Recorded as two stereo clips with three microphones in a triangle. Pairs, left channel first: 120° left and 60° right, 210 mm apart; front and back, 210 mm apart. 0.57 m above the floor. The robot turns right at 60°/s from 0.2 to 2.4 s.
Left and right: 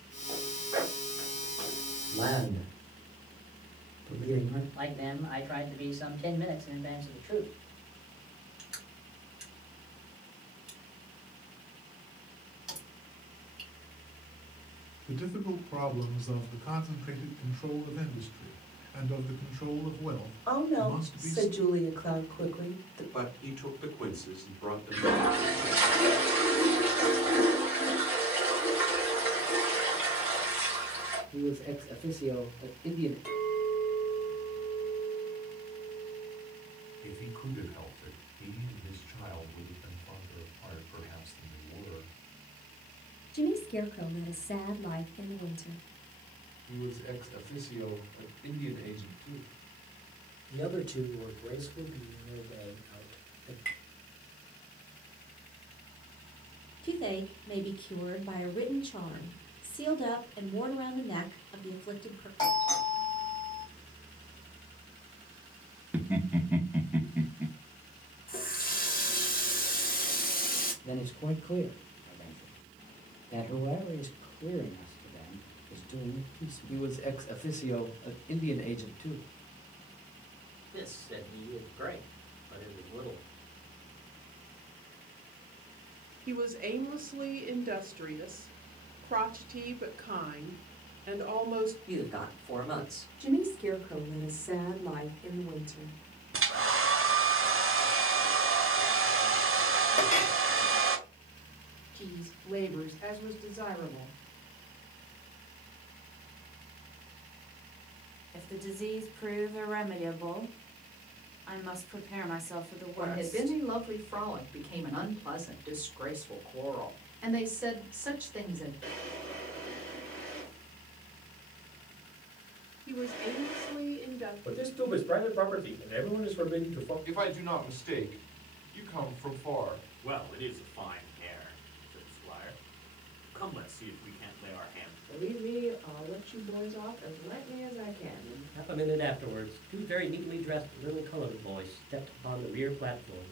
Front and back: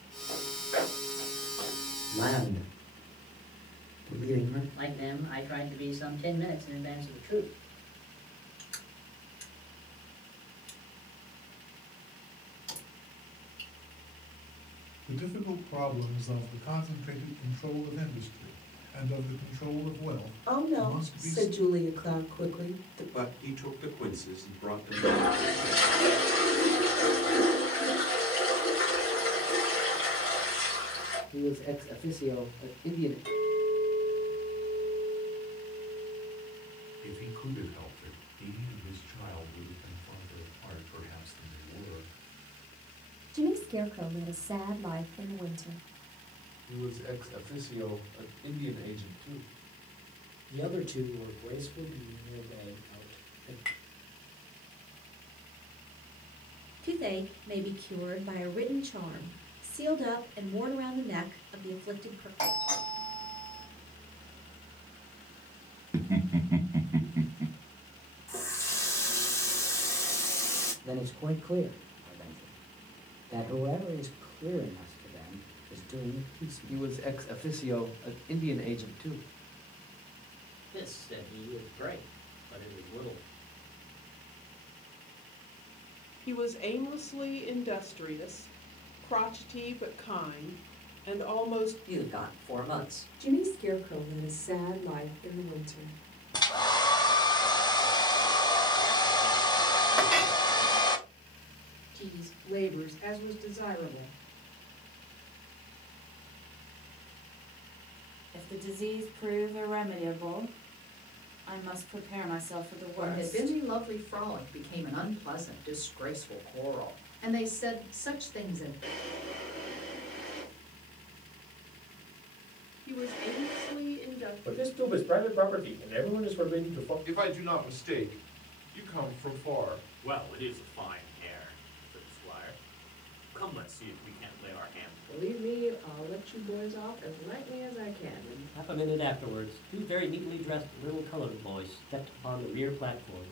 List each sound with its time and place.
0.3 s a zipper: 15° right, 1.0 m; by 1.8 s 75° left, 1.0 m
2.1 s a man speaking: 10° right, 1.4 m; by 4.7 s 5° left, 1.4 m
4.8 s a man speaking: 25° left, 2.5 m
8.6 s crushing: 30° left, 2.5 m
15.1 s a man speaking: 25° left, 2.0 m
20.5 s a woman speaking: 40° left, 2 m
23.1 s a man speaking: 35° left, 2.5 m
24.9 s a toilet flushing: 20° left, 2 m
31.3 s a man speaking: 5° left, 2.5 m
33.2 s a clink: 25° left, 3 m
37.0 s a man speaking: 45° left, 1.9 m
43.3 s a woman speaking: 115° left, 0.8 m
46.7 s a man speaking: 120° left, 1.3 m
50.5 s a man speaking: 5° right, 1.3 m
53.6 s tapping: 90° left, 1.6 m
56.8 s a woman speaking: 175° left, 0.9 m
62.4 s a doorbell: 50° left, 2 m
65.9 s laughter: 125° right, 0.6 m
68.3 s a running tap: 75° left, 0.7 m
70.8 s a man speaking: 115° left, 1.0 m
76.7 s a man speaking: 80° left, 0.8 m
80.7 s a man speaking: 15° left, 1.5 m
86.3 s a woman speaking: 45° right, 0.7 m
91.9 s a man speaking: 35° left, 1.5 m
93.2 s a woman speaking: 20° left, 1.5 m
96.3 s a hair dryer: 75° right, 0.5 m
100.0 s a clink: 95° left, 0.6 m
101.9 s a woman speaking: 40° left, 1.9 m
108.3 s a woman speaking: 150° right, 1.2 m
113.0 s a woman speaking: 20° left, 1.6 m
118.8 s a drawer: 35° left, 3 m
122.9 s a woman speaking: 15° left, 2.0 m
124.5 s a man speaking: 50° left, 1.9 m
127.0 s a man speaking: 40° left, 3 m
130.0 s a man speaking: 40° left, 1.9 m
135.1 s a woman speaking: 15° left, 3 m
138.6 s a man speaking: 55° right, 0.8 m